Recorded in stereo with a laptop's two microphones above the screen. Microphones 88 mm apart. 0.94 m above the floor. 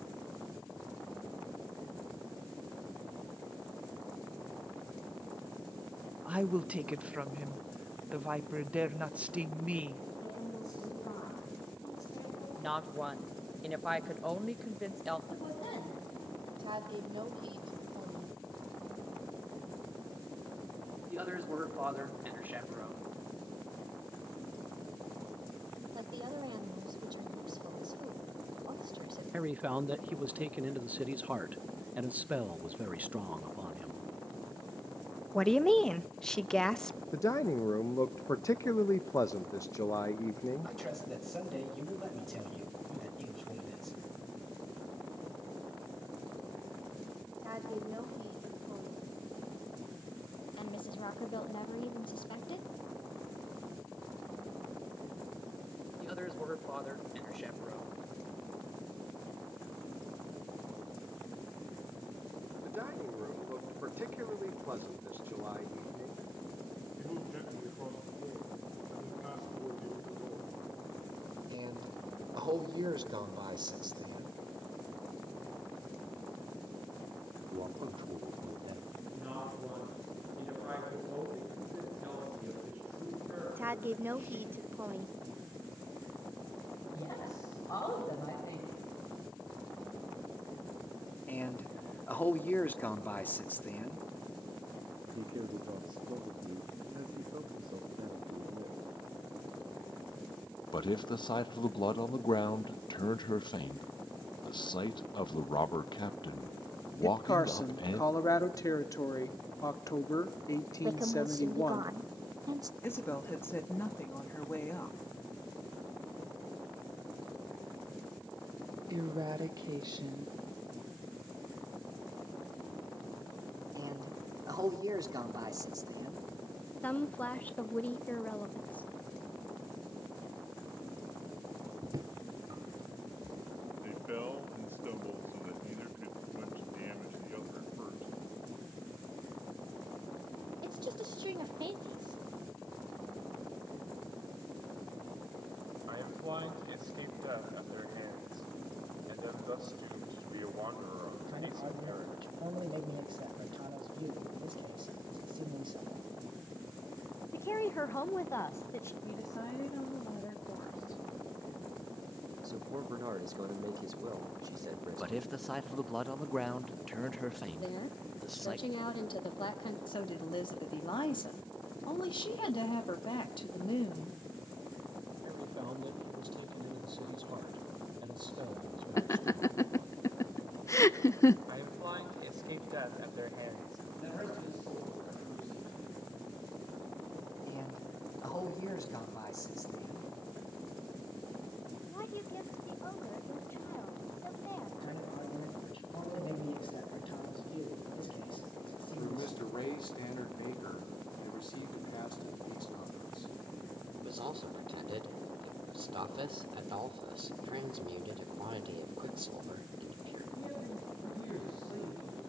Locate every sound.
6.2 s a woman speaking: 15° right (ahead or behind), 0.5 m
10.2 s a woman speaking: 60° left (ahead or behind), 10 m
12.6 s a woman speaking: 5° right (ahead or behind), 1.2 m
15.3 s a woman speaking: 80° left, 9.5 m
16.6 s a woman speaking: 65° right (ahead or behind), 5.5 m
21.1 s a man speaking: 20° right (ahead or behind), 2.5 m
25.9 s a woman speaking: 60° right (ahead or behind), 5 m
29.3 s a man speaking: 20° right (ahead or behind), 0.6 m
35.3 s a woman speaking: 5° left (ahead or behind), 0.5 m
37.1 s a man speaking: 35° left (ahead or behind), 0.6 m
40.6 s a man speaking: 5° left (ahead or behind), 5 m
47.4 s a woman speaking: 30° right (ahead or behind), 1.8 m
50.6 s a woman speaking: 70° left (ahead or behind), 1.1 m
56.0 s a man speaking: centre (ahead or behind), 3 m
62.6 s a man speaking: 25° right (ahead or behind), 3 m
67.0 s a man speaking: centre (ahead or behind), 3 m
71.5 s a man speaking: 60° right (ahead or behind), 3.5 m
77.5 s a man speaking: 75° right (ahead or behind), 1.9 m
79.1 s a woman speaking: 5° right (ahead or behind), 9.5 m
83.6 s a woman speaking: 25° right (ahead or behind), 0.6 m
86.9 s a woman speaking: 40° left (ahead or behind), 4 m
91.3 s a man speaking: 20° left (ahead or behind), 1.6 m
95.1 s a man speaking: 60° right (ahead or behind), 1.1 m
100.7 s a man speaking: 60° left (ahead or behind), 0.7 m
107.0 s a woman speaking: 40° left (ahead or behind), 1.5 m
110.8 s a woman speaking: 45° right (ahead or behind), 1.2 m
112.8 s a woman speaking: 25° left (ahead or behind), 1.7 m
118.9 s a woman speaking: 50° right (ahead or behind), 1.0 m
123.8 s a man speaking: 45° right (ahead or behind), 3 m
126.8 s a woman speaking: 15° left (ahead or behind), 0.7 m
131.8 s footsteps: 40° right (ahead or behind), 1.2 m; by 133.7 s 50° right (ahead or behind), 3 m
133.8 s a man speaking: 25° right (ahead or behind), 1.2 m
140.6 s a woman speaking: 55° right (ahead or behind), 1.1 m
145.9 s a man speaking: 55° right (ahead or behind), 4.5 m
151.3 s a man speaking: 65° right (ahead or behind), 4.5 m
157.3 s a woman speaking: 30° left (ahead or behind), 0.7 m
159.0 s a woman speaking: 45° left (ahead or behind), 2 m
162.4 s a man speaking: 45° right (ahead or behind), 1.2 m
165.0 s a man speaking: centre (ahead or behind), 0.5 m
167.6 s a woman speaking: 70° left (ahead or behind), 1.7 m
169.9 s a woman speaking: 65° left (ahead or behind), 1.8 m
175.2 s a man speaking: 60° right (ahead or behind), 4.5 m
179.0 s laughter: 35° left (ahead or behind), 0.5 m
181.5 s a man speaking: 50° right (ahead or behind), 4 m
184.0 s a man speaking: 25° left (ahead or behind), 5.5 m
187.5 s a man speaking: 45° left (ahead or behind), 5.5 m
191.9 s a woman speaking: 30° left (ahead or behind), 1.1 m
194.8 s a man speaking: 80° left, 8 m
198.9 s a man speaking: 65° left (ahead or behind), 2.5 m
203.9 s a man speaking: 85° right, 2.5 m
210.3 s a man speaking: 60° left (ahead or behind), 7.5 m